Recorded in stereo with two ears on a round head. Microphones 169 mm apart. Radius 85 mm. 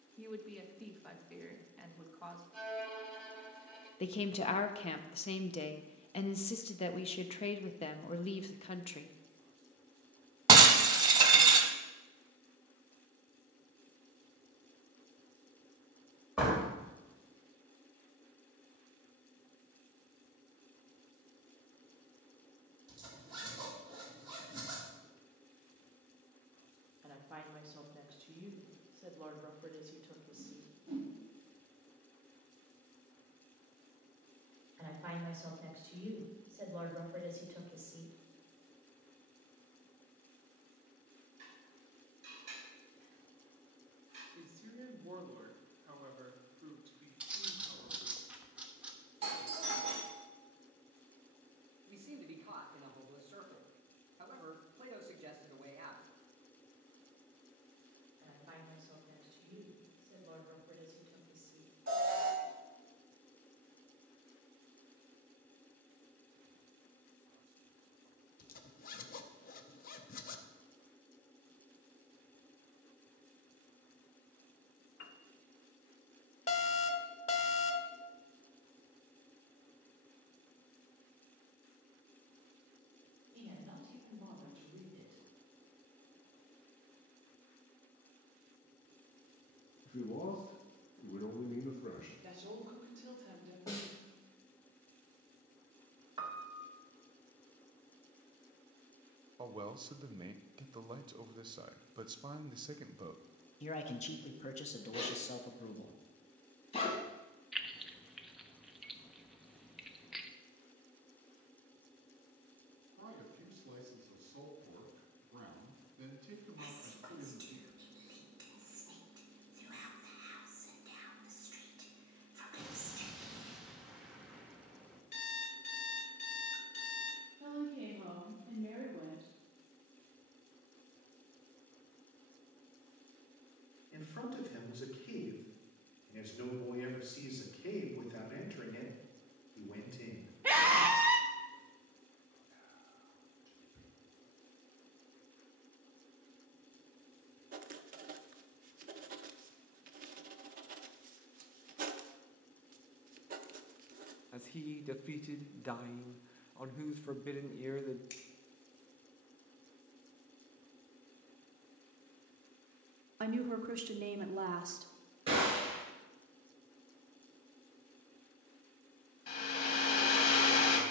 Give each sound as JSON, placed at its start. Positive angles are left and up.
{"t": 0.2, "sound": "a woman speaking", "side_deg": 0, "distance_m": 1.2}
{"t": 2.5, "sound": "a violin", "side_deg": 0, "distance_m": 1.6}
{"t": 4.0, "sound": "a woman speaking", "side_deg": 35, "distance_m": 0.7}
{"t": 10.5, "sound": "breaking glass", "side_deg": -25, "distance_m": 1.1}
{"t": 16.4, "sound": "a door slam", "side_deg": -5, "distance_m": 3.5}
{"t": 22.9, "sound": "a zipper", "side_deg": -25, "distance_m": 3.5}
{"t": 27.0, "sound": "a woman speaking", "side_deg": -10, "distance_m": 2.0}
{"t": 30.3, "sound": "a whoosh", "side_deg": -30, "distance_m": 4.0}
{"t": 34.8, "sound": "a woman speaking", "side_deg": -15, "distance_m": 4.0}
{"t": 41.4, "sound": "dishes clattering", "side_deg": -45, "distance_m": 5.0}
{"t": 44.4, "sound": "a woman speaking", "side_deg": -35, "distance_m": 2.0}
{"t": 47.2, "sound": "a bird", "side_deg": -10, "distance_m": 1.1}
{"t": 49.2, "sound": "a doorbell", "side_deg": -35, "distance_m": 2.5}
{"t": 51.9, "sound": "a man speaking", "side_deg": -35, "distance_m": 1.7}
{"t": 58.2, "sound": "a woman speaking", "side_deg": -30, "distance_m": 4.5}
{"t": 61.9, "sound": "an alarm", "side_deg": -50, "distance_m": 4.0}
{"t": 68.4, "sound": "a zipper", "side_deg": 50, "distance_m": 0.7}
{"t": 75.0, "sound": "a piano", "side_deg": 60, "distance_m": 1.0}
{"t": 76.5, "sound": "an alarm", "side_deg": 35, "distance_m": 0.8}
{"t": 83.3, "sound": "a woman speaking", "side_deg": -35, "distance_m": 4.0}
{"t": 89.8, "sound": "a man speaking", "side_deg": 45, "distance_m": 1.1}
{"t": 92.2, "sound": "a woman speaking", "side_deg": -40, "distance_m": 3.0}
{"t": 93.7, "sound": "a snare drum", "side_deg": 20, "distance_m": 2.5}
{"t": 96.2, "sound": "a piano", "side_deg": -25, "distance_m": 1.2}
{"t": 99.4, "sound": "a man speaking", "side_deg": -25, "distance_m": 0.5}
{"t": 103.6, "sound": "a man speaking", "side_deg": 40, "distance_m": 1.0}
{"t": 104.9, "sound": "a zipper", "side_deg": 35, "distance_m": 2.5}
{"t": 107.5, "sound": "keys jangling", "side_deg": 0, "distance_m": 0.6}
{"t": 113.0, "sound": "a man speaking", "side_deg": -65, "distance_m": 2.0}
{"t": 116.6, "sound": "whispering", "side_deg": -25, "distance_m": 3.0}
{"t": 122.6, "sound": "an explosion", "side_deg": -5, "distance_m": 1.3}
{"t": 125.1, "sound": "an alarm clock", "side_deg": 45, "distance_m": 3.0}
{"t": 127.4, "sound": "a woman speaking", "side_deg": -30, "distance_m": 2.0}
{"t": 133.9, "sound": "a man speaking", "side_deg": 80, "distance_m": 3.0}
{"t": 140.4, "sound": "a scream", "side_deg": -10, "distance_m": 1.7}
{"t": 142.5, "sound": "whispering", "side_deg": -20, "distance_m": 4.5}
{"t": 147.5, "sound": "writing", "side_deg": -50, "distance_m": 0.6}
{"t": 154.3, "sound": "a man speaking", "side_deg": 10, "distance_m": 0.7}
{"t": 158.1, "sound": "scissors", "side_deg": 65, "distance_m": 2.0}
{"t": 163.2, "sound": "a woman speaking", "side_deg": -45, "distance_m": 0.6}
{"t": 165.3, "sound": "a gunshot", "side_deg": -35, "distance_m": 4.0}
{"t": 169.3, "sound": "a hair dryer", "side_deg": 55, "distance_m": 2.0}